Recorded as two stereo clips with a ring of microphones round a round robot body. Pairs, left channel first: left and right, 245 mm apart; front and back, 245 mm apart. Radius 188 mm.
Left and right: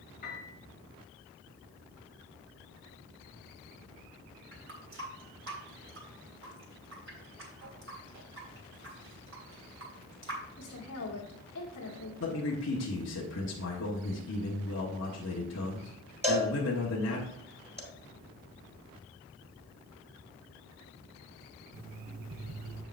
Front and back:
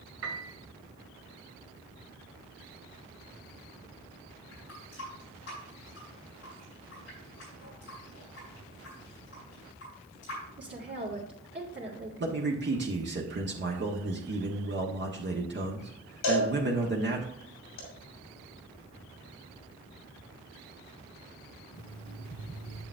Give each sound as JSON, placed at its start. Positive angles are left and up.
{"t": 0.2, "sound": "a piano", "azimuth_deg": 160, "distance_m": 1.8}
{"t": 4.5, "sound": "a running tap", "azimuth_deg": -55, "distance_m": 3.0}
{"t": 10.6, "sound": "a woman speaking", "azimuth_deg": 135, "distance_m": 2.5}
{"t": 12.2, "sound": "a man speaking", "azimuth_deg": 135, "distance_m": 1.2}
{"t": 16.2, "sound": "a cowbell", "azimuth_deg": -25, "distance_m": 3.0}
{"t": 21.7, "sound": "an alarm clock", "azimuth_deg": -95, "distance_m": 3.5}